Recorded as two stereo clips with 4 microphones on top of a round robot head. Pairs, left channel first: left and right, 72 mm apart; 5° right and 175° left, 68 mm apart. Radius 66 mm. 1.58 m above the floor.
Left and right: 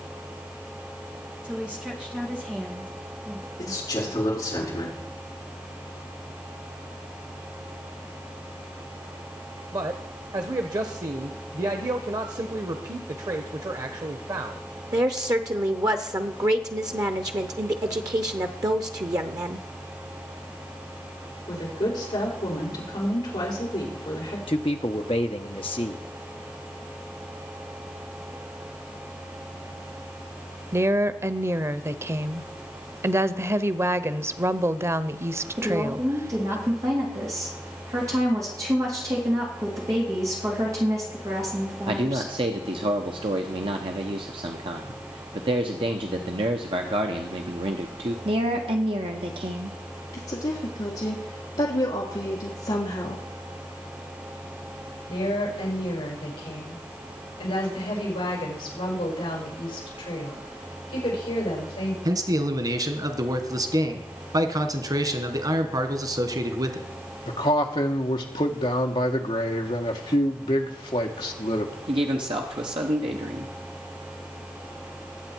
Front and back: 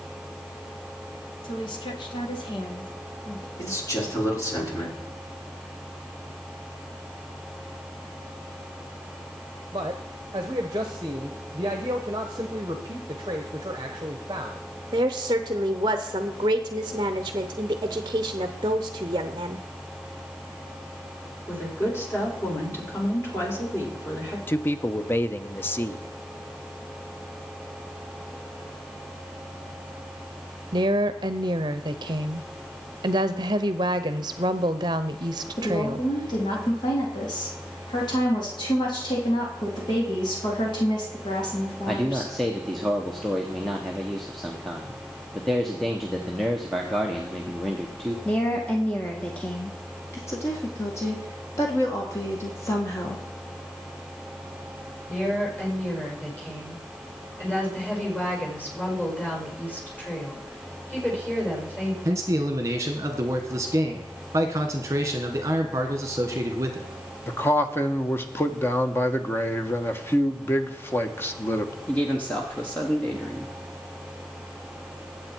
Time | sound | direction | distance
1.4 | a woman speaking | 15° right | 2 m
3.6 | a man speaking | 35° left | 5.5 m
9.7 | a man speaking | 130° right | 1.0 m
14.9 | a woman speaking | 135° right | 0.8 m
21.5 | a woman speaking | 45° left | 5.5 m
24.5 | a man speaking | 50° left | 0.7 m
30.7 | a woman speaking | 145° right | 0.7 m
35.6 | a woman speaking | 35° right | 3.5 m
41.9 | a man speaking | 90° right | 0.9 m
48.2 | a woman speaking | 80° right | 1.5 m
50.1 | a woman speaking | 45° left | 1.7 m
55.1 | a woman speaking | 60° left | 5.5 m
62.0 | a man speaking | 130° right | 1.6 m
67.3 | a man speaking | 55° left | 1.3 m
71.9 | a man speaking | 80° right | 1.1 m